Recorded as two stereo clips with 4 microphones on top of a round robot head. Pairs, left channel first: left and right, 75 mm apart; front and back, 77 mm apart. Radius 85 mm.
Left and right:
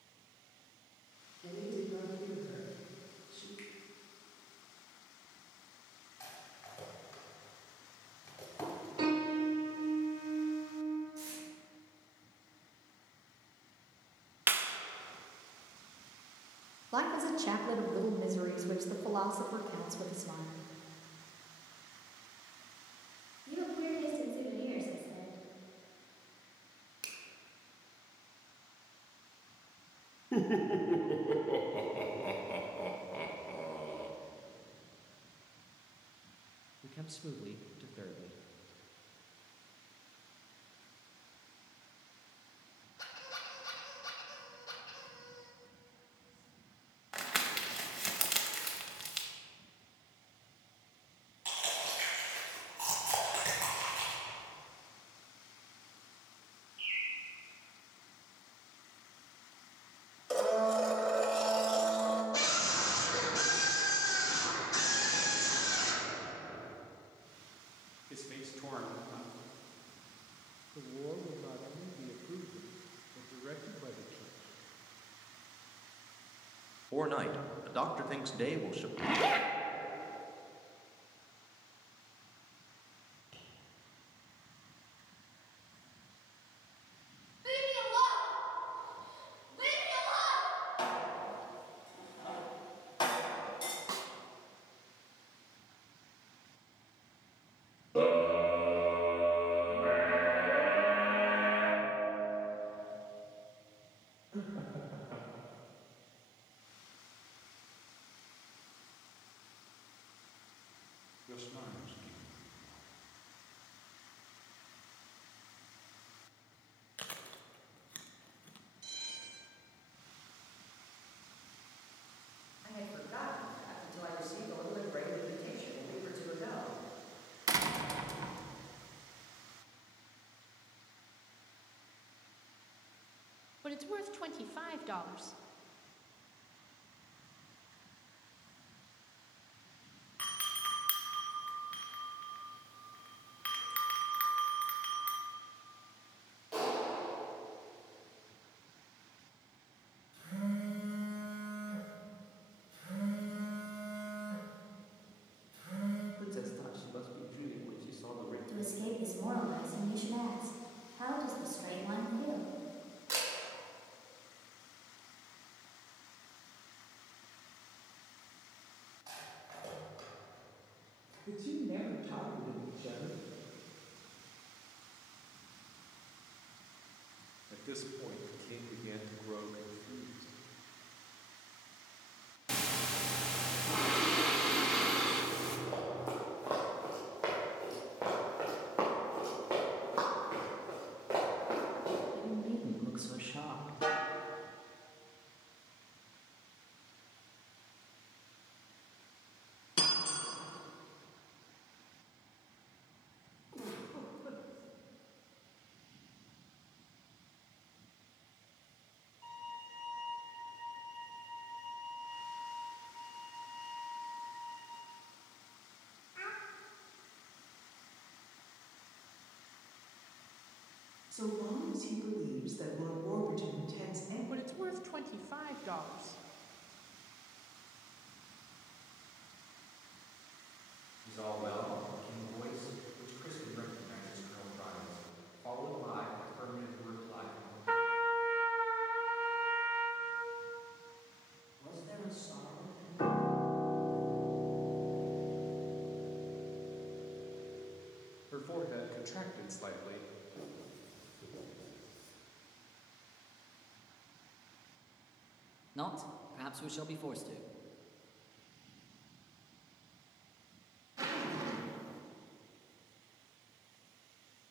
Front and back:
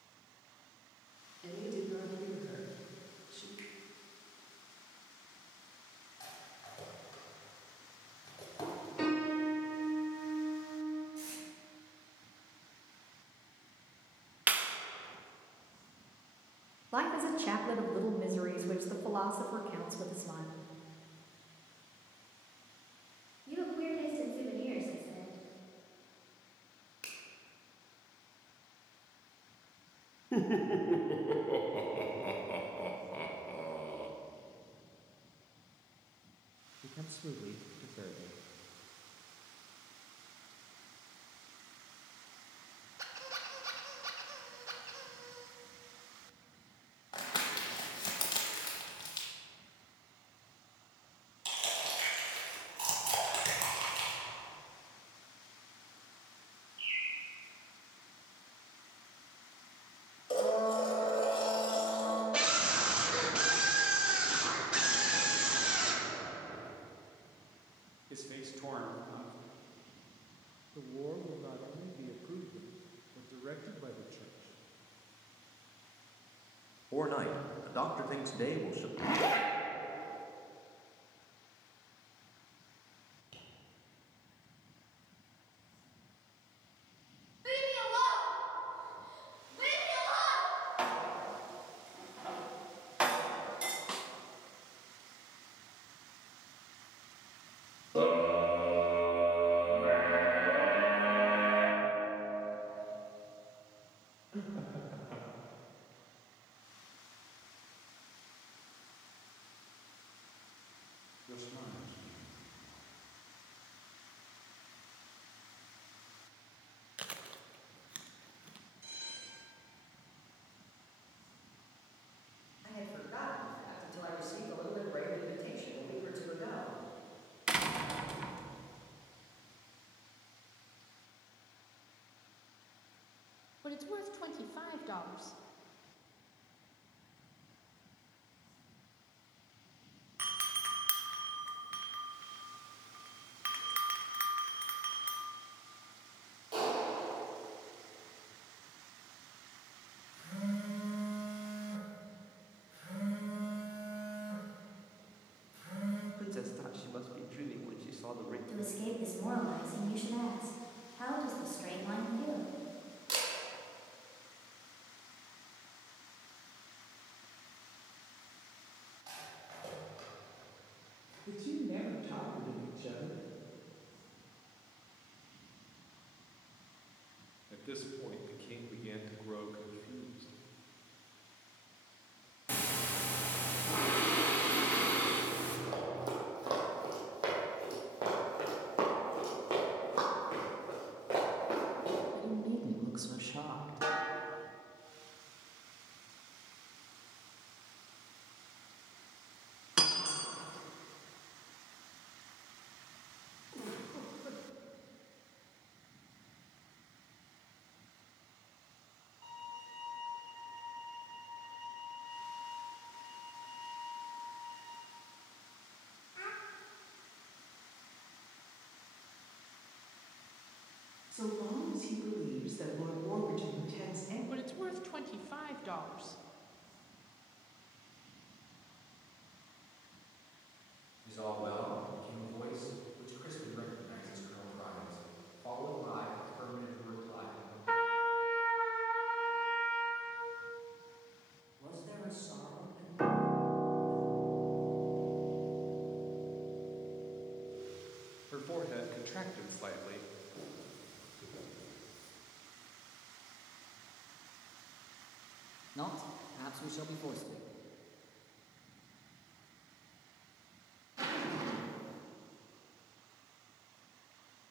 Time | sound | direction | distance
1.4 | a woman speaking | 105° left | 1.7 m
3.6 | a finger snap | 150° left | 2.0 m
6.2 | a rattle | 40° left | 1.8 m
9.0 | a piano | 85° right | 1.5 m
11.2 | tape being pulled | 140° right | 2 m
14.5 | a clap | 125° right | 0.6 m
16.9 | a woman speaking | 115° right | 0.8 m
23.5 | a woman speaking | 100° right | 2 m
27.0 | a finger snap | 75° right | 1.3 m
30.3 | laughter | 45° left | 0.8 m
36.8 | a man speaking | 175° right | 0.5 m
43.0 | a squeak | 130° left | 0.9 m
47.1 | crumpling | straight ahead | 0.6 m
51.5 | crushing | 165° right | 2.0 m
53.1 | dishes clattering | 40° left | 1.5 m
56.8 | a bird | 160° right | 2.5 m
60.3 | a blender | 5° left | 0.8 m
62.3 | a scream | 105° left | 1.6 m
68.1 | a man speaking | 175° left | 1.2 m
70.8 | a man speaking | 150° right | 0.5 m
76.9 | a man speaking | 10° right | 0.9 m
79.0 | a zipper | 15° left | 1.2 m
83.3 | tapping | 175° left | 2 m
87.5 | a shout | 130° right | 3 m
90.8 | dishes clattering | 105° left | 1.2 m
93.9 | a snare drum | 100° right | 0.6 m
98.0 | a scream | 170° left | 2.5 m
104.3 | laughter | 110° right | 0.8 m
111.3 | a man speaking | 30° left | 1.4 m
117.0 | chewing | 130° left | 0.7 m
118.8 | a bell | 115° right | 1.1 m
122.6 | a man speaking | 50° left | 2.5 m
127.5 | a door slam | 100° right | 0.7 m
133.6 | a woman speaking | 5° right | 0.6 m
140.2 | a doorbell | 145° left | 1.1 m
146.5 | a clap | straight behind | 3 m
150.1 | a phone buzzing | 110° right | 2.5 m
156.2 | a man speaking | 105° left | 1.3 m
158.5 | a woman speaking | 80° right | 1.9 m
163.1 | a camera shutter | 155° right | 1.8 m
169.1 | a rattle | 135° right | 2 m
171.3 | a woman speaking | 135° right | 1.0 m
177.5 | a man speaking | 65° right | 0.9 m
182.5 | breathing | 20° left | 1.1 m
185.7 | running footsteps | 150° left | 1.6 m
192.1 | a woman speaking | 160° right | 1.0 m
193.8 | a snare drum | 130° left | 3 m
199.8 | breaking glass | 100° left | 2 m
203.5 | a giggle | 50° left | 1.6 m
209.2 | a violin | 150° left | 3 m
216.2 | a child speaking | 45° left | 1.8 m
221.1 | a woman speaking | 105° right | 1.9 m
224.3 | a woman speaking | 75° right | 0.7 m
231.1 | a man speaking | 40° left | 2 m
237.7 | a trumpet | 55° right | 0.7 m
241.6 | a woman speaking | 125° left | 2.5 m
243.0 | a piano | 95° left | 1.2 m
248.3 | a man speaking | 65° left | 1.0 m
250.3 | writing | 170° right | 3 m
255.8 | a man speaking | straight ahead | 0.7 m
261.0 | a zipper | 135° right | 0.8 m